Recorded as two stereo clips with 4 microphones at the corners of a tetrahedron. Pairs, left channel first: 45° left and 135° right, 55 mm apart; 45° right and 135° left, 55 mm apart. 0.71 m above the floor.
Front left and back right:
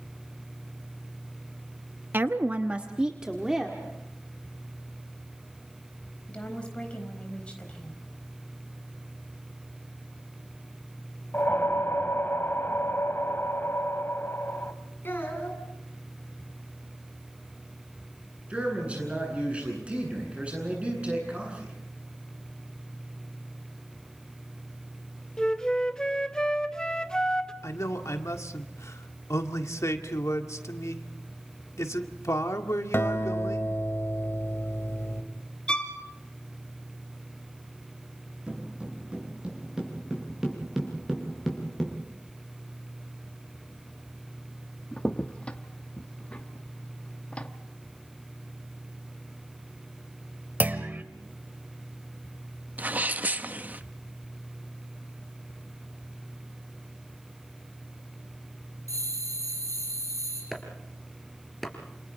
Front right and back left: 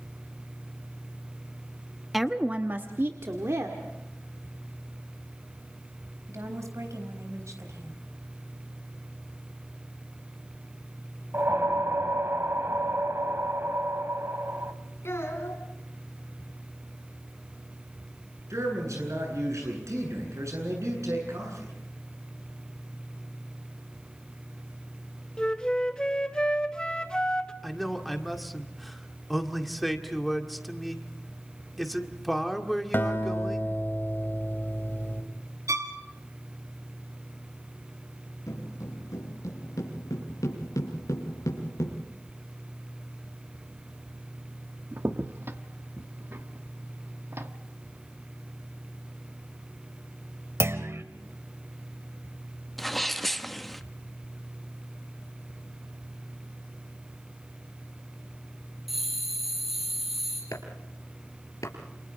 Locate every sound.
2.1 s a woman speaking: 140° right, 0.9 m; by 3.8 s 140° left, 2 m
6.3 s a woman speaking: 115° left, 4.5 m
11.3 s a whoosh: 90° left, 1.5 m
15.0 s a child speaking: 5° right, 4.5 m
18.5 s a man speaking: 155° left, 9 m
25.4 s a flute: 5° right, 0.8 m
27.6 s a man speaking: 45° left, 1.8 m
32.9 s a guitar: straight ahead, 1.8 m
35.7 s a violin: 115° left, 2.5 m
38.5 s footsteps: 65° right, 6.5 m; by 41.9 s 40° right, 5 m
44.9 s a crack: 110° left, 1.0 m
50.6 s a clunk: 170° left, 1.1 m
52.8 s a sneeze: 135° right, 0.7 m
58.9 s a bell: 140° right, 6.5 m
60.5 s chopping: 45° right, 3.5 m